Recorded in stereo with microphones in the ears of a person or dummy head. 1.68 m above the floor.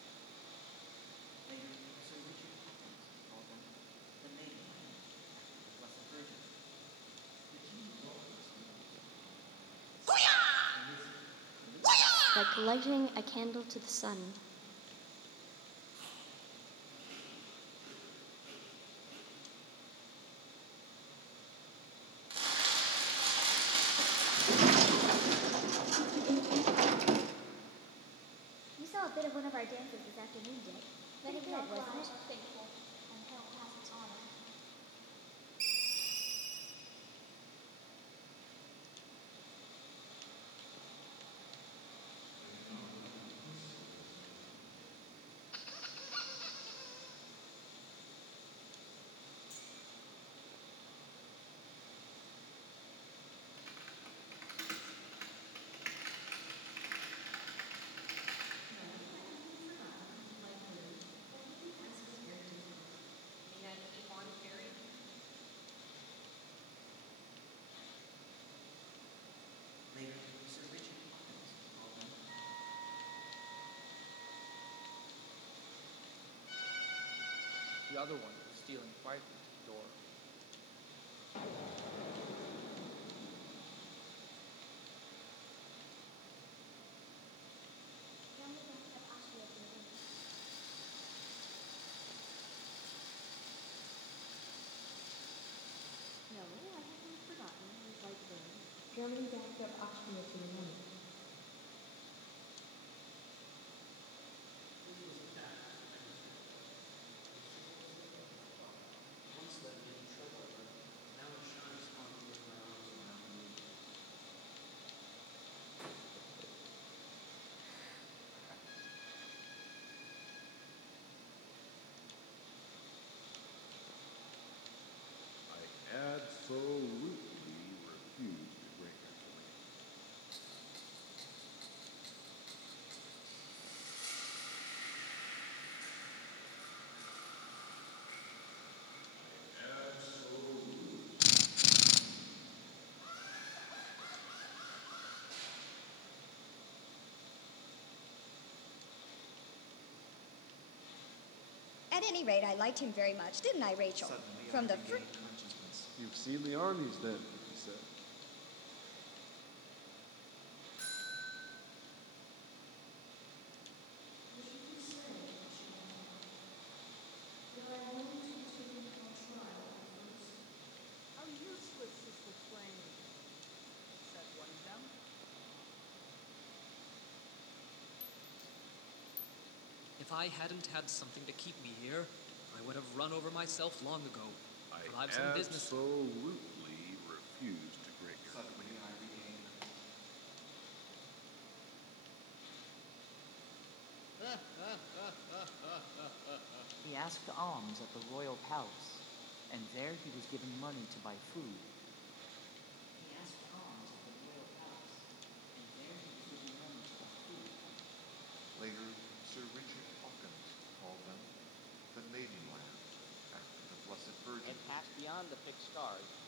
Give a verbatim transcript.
So would you call them the name Blessed Virgin? Like lighting a candle to the sun. You saw a bit of one of our dances this afternoon, Dick. Very good, wasn't it? Faithful and held past its honor. The other one was stealing quietly to the door. No, I haven't forgotten. We'd like to. Germany backed up Austria to the moon. Absolutely refuse to bring her to me. At any rate, I liked him very much, didn't I, Rachel? Suddenly, From the fr- You've seen the armies then, he said. How useless is the flame, said one of them. If I hadn't had something to keep me here, I would have run over myself long ago. I absolutely refuse to grant your Suddenly I regained. He asked alms at the royal palace, and there he was given money to buy food. He asked alms at the royal palace, and there he was given money to buy food. Later, Sir Richard Hawkins called them the Maiden Land. Blessed Virgin. And passed beyond the fixed stars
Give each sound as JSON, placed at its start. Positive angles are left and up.
{"t": 1.4, "sound": "a man speaking", "side_deg": -15, "distance_m": 2.5}
{"t": 7.5, "sound": "a man speaking", "side_deg": -65, "distance_m": 5.0}
{"t": 10.1, "sound": "a shout", "side_deg": -85, "distance_m": 1.1}
{"t": 12.3, "sound": "a woman speaking", "side_deg": -30, "distance_m": 0.7}
{"t": 15.9, "sound": "chewing", "side_deg": -45, "distance_m": 5.0}
{"t": 22.3, "sound": "crumpling", "side_deg": -25, "distance_m": 2.5}
{"t": 24.4, "sound": "a sliding door", "side_deg": -45, "distance_m": 0.6}
{"t": 28.8, "sound": "a woman speaking", "side_deg": -25, "distance_m": 0.9}
{"t": 31.2, "sound": "a woman speaking", "side_deg": -30, "distance_m": 3.0}
{"t": 35.6, "sound": "a ringtone", "side_deg": -35, "distance_m": 1.8}
{"t": 42.4, "sound": "a man speaking", "side_deg": 75, "distance_m": 5.0}
{"t": 45.5, "sound": "a squeak", "side_deg": 15, "distance_m": 1.7}
{"t": 49.5, "sound": "a clink", "side_deg": 50, "distance_m": 9.5}
{"t": 53.6, "sound": "typing on a keyboard", "side_deg": -5, "distance_m": 1.9}
{"t": 58.7, "sound": "a woman speaking", "side_deg": -50, "distance_m": 6.5}
{"t": 63.4, "sound": "a woman speaking", "side_deg": 10, "distance_m": 5.0}
{"t": 69.9, "sound": "a man speaking", "side_deg": -60, "distance_m": 4.5}
{"t": 72.3, "sound": "a flute", "side_deg": -55, "distance_m": 1.1}
{"t": 76.5, "sound": "a violin", "side_deg": 80, "distance_m": 7.0}
{"t": 77.9, "sound": "a man speaking", "side_deg": -20, "distance_m": 0.7}
{"t": 81.3, "sound": "an explosion", "side_deg": 45, "distance_m": 1.4}
{"t": 88.3, "sound": "a woman speaking", "side_deg": -15, "distance_m": 2.5}
{"t": 89.9, "sound": "boiling", "side_deg": 50, "distance_m": 3.5}
{"t": 96.3, "sound": "a woman speaking", "side_deg": -15, "distance_m": 1.4}
{"t": 98.9, "sound": "a woman speaking", "side_deg": 40, "distance_m": 1.3}
{"t": 104.8, "sound": "a man speaking", "side_deg": -50, "distance_m": 7.5}
{"t": 109.2, "sound": "a man speaking", "side_deg": 10, "distance_m": 9.0}
{"t": 115.8, "sound": "breathing", "side_deg": 0, "distance_m": 1.7}
{"t": 118.7, "sound": "a violin", "side_deg": 55, "distance_m": 5.0}
{"t": 125.5, "sound": "a man speaking", "side_deg": 65, "distance_m": 0.7}
{"t": 130.3, "sound": "ticking", "side_deg": -15, "distance_m": 5.5}
{"t": 133.2, "sound": "frying", "side_deg": 30, "distance_m": 5.0}
{"t": 139.2, "sound": "a man speaking", "side_deg": 85, "distance_m": 8.5}
{"t": 141.2, "sound": "a drill", "side_deg": 50, "distance_m": 0.6}
{"t": 142.9, "sound": "laughter", "side_deg": 30, "distance_m": 4.5}
{"t": 145.3, "sound": "a gunshot", "side_deg": -60, "distance_m": 5.0}
{"t": 151.9, "sound": "a woman speaking", "side_deg": 45, "distance_m": 0.5}
{"t": 154.0, "sound": "a man speaking", "side_deg": -45, "distance_m": 1.8}
{"t": 156.0, "sound": "a man speaking", "side_deg": -15, "distance_m": 0.8}
{"t": 160.8, "sound": "a buzzer", "side_deg": 15, "distance_m": 7.0}
{"t": 164.3, "sound": "a woman speaking", "side_deg": 75, "distance_m": 9.0}
{"t": 171.2, "sound": "a woman speaking", "side_deg": 20, "distance_m": 1.3}
{"t": 178.0, "sound": "a rattle", "side_deg": 20, "distance_m": 0.6}
{"t": 180.0, "sound": "a man speaking", "side_deg": 75, "distance_m": 0.6}
{"t": 184.7, "sound": "a man speaking", "side_deg": -55, "distance_m": 0.6}
{"t": 188.2, "sound": "a man speaking", "side_deg": 0, "distance_m": 3.5}
{"t": 189.6, "sound": "a pop", "side_deg": 0, "distance_m": 1.3}
{"t": 194.2, "sound": "laughter", "side_deg": 45, "distance_m": 0.8}
{"t": 196.8, "sound": "a man speaking", "side_deg": 25, "distance_m": 0.6}
{"t": 203.0, "sound": "a man speaking", "side_deg": 40, "distance_m": 2.5}
{"t": 208.6, "sound": "a man speaking", "side_deg": -15, "distance_m": 1.4}
{"t": 214.4, "sound": "a man speaking", "side_deg": 20, "distance_m": 0.5}